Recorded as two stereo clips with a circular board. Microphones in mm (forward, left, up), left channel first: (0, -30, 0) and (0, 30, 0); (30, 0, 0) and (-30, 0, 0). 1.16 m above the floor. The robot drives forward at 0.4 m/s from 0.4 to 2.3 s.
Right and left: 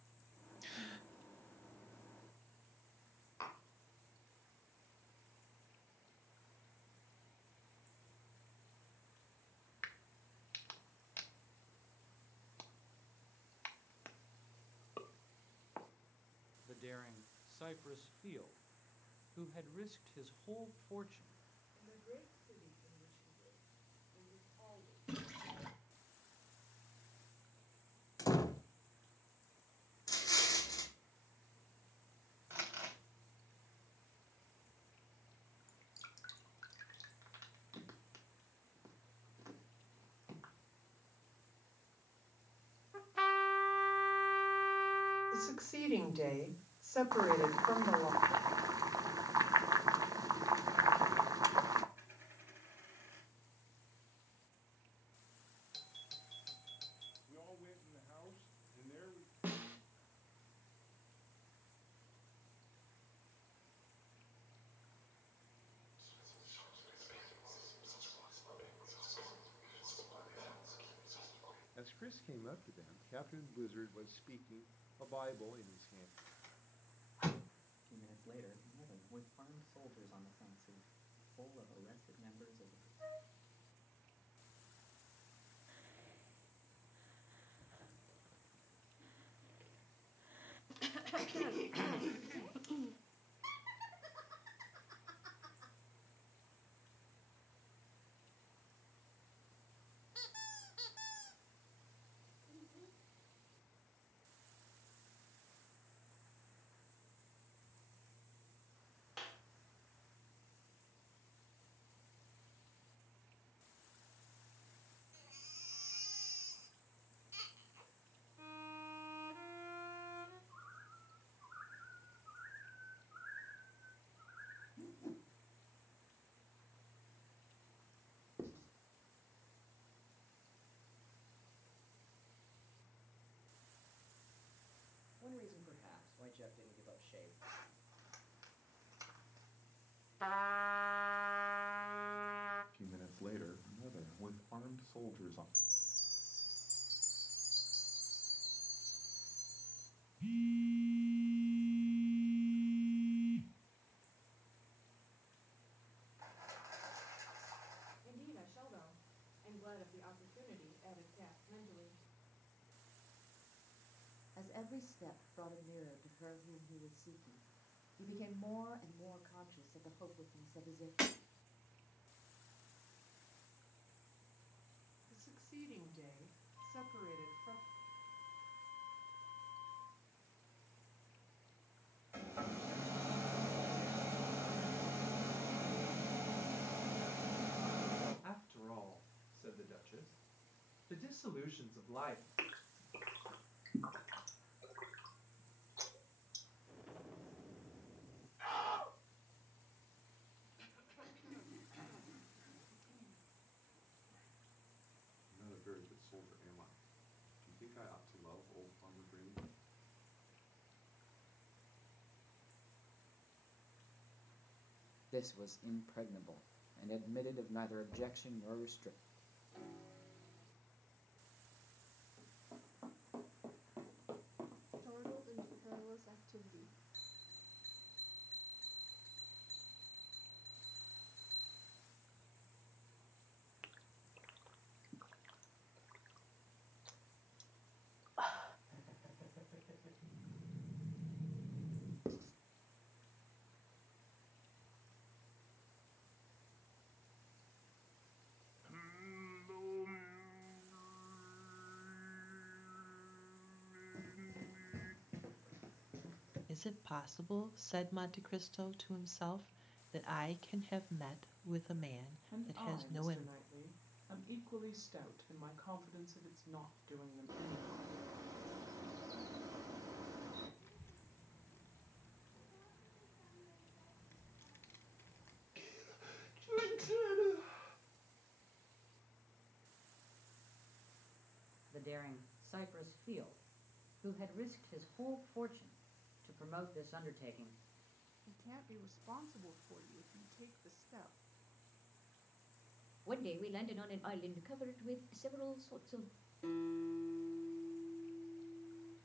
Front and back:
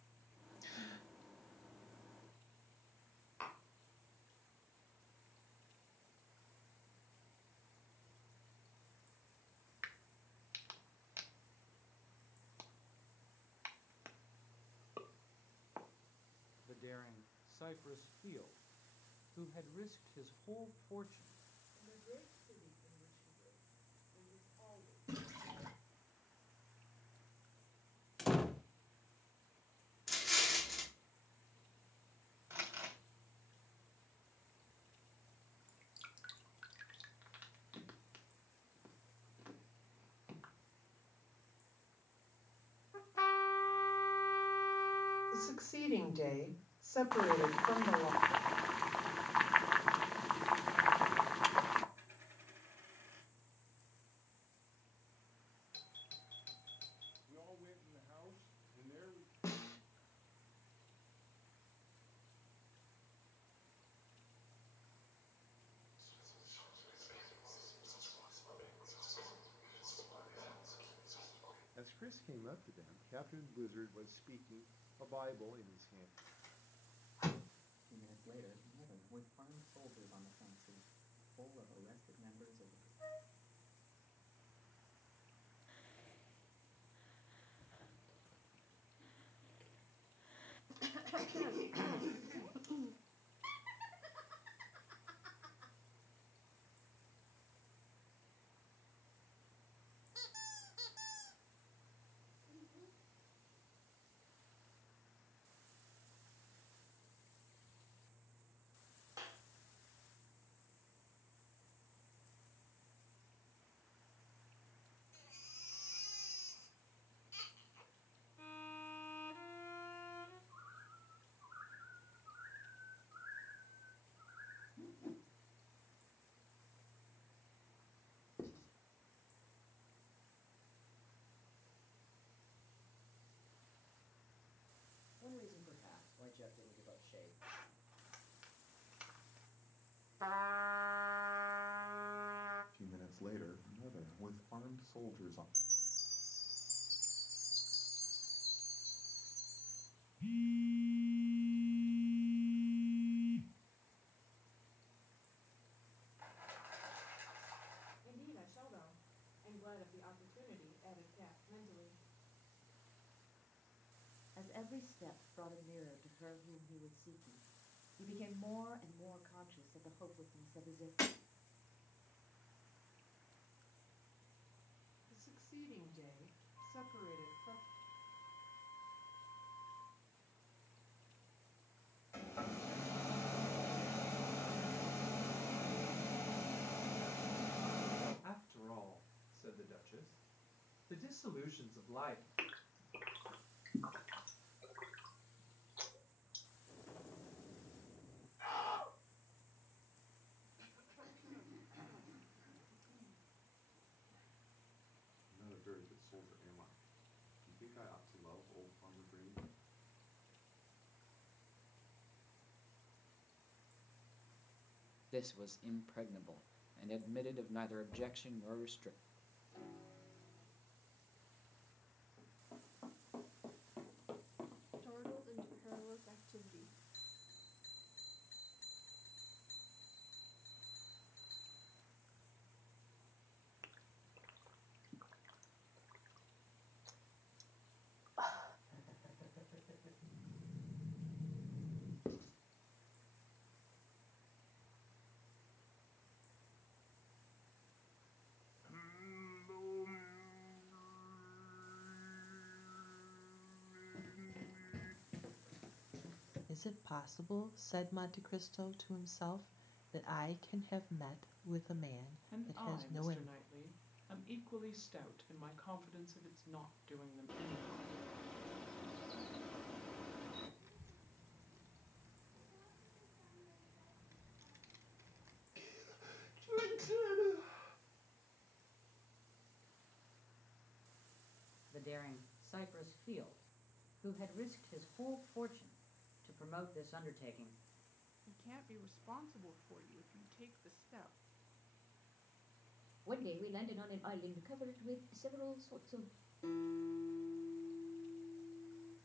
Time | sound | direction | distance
0.6 | a gasp | straight ahead | 1.1 m
3.4 | tapping | 55° right | 1.8 m
9.8 | a crack | 140° right | 1.0 m
16.6 | a man speaking | straight ahead | 0.8 m
21.8 | a woman speaking | 5° right | 4 m
25.1 | a splash | 170° left | 1.5 m
28.2 | a door slam | 85° right | 0.6 m
30.1 | an explosion | 85° right | 1.1 m
32.5 | crumpling | 140° left | 2.5 m
35.7 | dripping | 110° right | 1.0 m
37.2 | a crack | 120° left | 1.7 m
42.9 | a trumpet | straight ahead | 1.2 m
45.3 | a woman speaking | 5° left | 4 m
47.1 | boiling | 90° left | 0.5 m
52.0 | a dropped coin | 140° left | 2.5 m
55.7 | a doorbell | 5° right | 0.9 m
57.3 | a man speaking | 155° right | 1.4 m
59.4 | a snare drum | 30° left | 1.0 m
66.0 | whispering | 25° right | 4 m
71.8 | a man speaking | 150° right | 0.8 m
76.2 | a rattle | 20° right | 4 m
77.9 | a man speaking | 170° right | 1.3 m
83.0 | a flute | 15° right | 3 m
85.7 | whispering | 55° left | 0.7 m
90.7 | throat clearing | straight behind | 0.7 m
93.4 | laughter | 120° left | 2 m
100.2 | a squeak | 155° right | 1.0 m
102.5 | a child speaking | 160° right | 2 m
109.2 | a clap | 175° right | 1.7 m
115.1 | a baby crying | 45° left | 1.1 m
118.4 | a violin | 50° left | 1.1 m
120.5 | a bird | 165° left | 1.4 m
124.8 | a whoosh | 50° right | 0.9 m
128.4 | writing | 45° left | 1.3 m
135.2 | a man speaking | 20° left | 1.6 m
137.4 | a zipper | 110° left | 1.8 m
140.2 | a trumpet | 165° right | 0.7 m
142.7 | a man speaking | 25° right | 1.2 m
145.5 | a chime | 150° left | 1.9 m
150.2 | a phone buzzing | 35° left | 0.6 m
156.2 | crushing | 125° left | 2.5 m
158.0 | a woman speaking | 20° right | 3.5 m
164.4 | a woman speaking | 55° right | 1.3 m
171.0 | breaking glass | 15° left | 3 m
175.1 | a woman speaking | 5° left | 3 m
176.6 | a flute | 40° right | 3 m
182.1 | a hair dryer | 40° left | 2.5 m
188.2 | a man speaking | 25° right | 1.4 m
192.4 | a gasp | 125° left | 1.7 m
196.7 | an explosion | 20° left | 0.6 m
198.4 | a scream | 5° right | 3 m
200.4 | throat clearing | straight behind | 1.3 m
205.3 | a man speaking | 25° right | 3 m
209.4 | a cupboard door | 15° left | 0.5 m
215.1 | a man speaking | 80° right | 0.7 m
217.9 | a cupboard door | 55° left | 1.6 m
219.5 | a piano | 5° left | 3.5 m
222.2 | running footsteps | 25° left | 2.5 m
224.8 | a woman speaking | 70° left | 1.0 m
226.9 | a bell | 35° right | 2.5 m
233.6 | a gasp | 160° left | 0.5 m
238.7 | laughter | 15° left | 3.5 m
240.0 | breathing | 5° right | 1.5 m
242.1 | writing | 50° left | 0.9 m
248.6 | singing | 20° left | 0.6 m
253.9 | running footsteps | 65° left | 1.9 m
256.5 | a woman speaking | 10° left | 0.6 m
262.3 | a woman speaking | 80° left | 1.5 m
267.3 | a bird | 75° left | 1.4 m
270.6 | a child speaking | 140° right | 0.7 m
275.6 | a sneeze | 160° left | 1.0 m
281.7 | a man speaking | 45° left | 1.4 m
288.3 | a woman speaking | 110° left | 0.7 m
293.1 | a woman speaking | 175° left | 1.3 m
296.4 | a guitar | 15° right | 2.5 m